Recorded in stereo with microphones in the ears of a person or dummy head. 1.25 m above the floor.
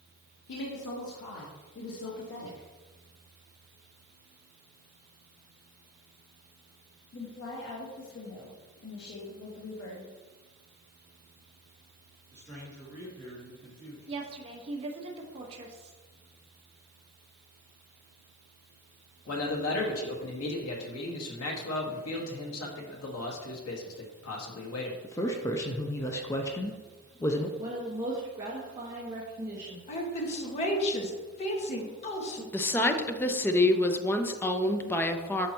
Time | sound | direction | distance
0.5 | a woman speaking | 65° left (ahead or behind) | 1.0 m
7.1 | a woman speaking | 70° left (ahead or behind) | 1.8 m
12.3 | a man speaking | 10° left (ahead or behind) | 2.5 m
14.1 | a woman speaking | 35° right (ahead or behind) | 1.4 m
19.3 | a man speaking | 85° left | 1.7 m
25.0 | a man speaking | 15° left (ahead or behind) | 0.6 m
27.6 | a woman speaking | 25° right (ahead or behind) | 1.5 m
29.9 | a woman speaking | 35° left (ahead or behind) | 1.7 m
32.5 | a woman speaking | 10° left (ahead or behind) | 0.7 m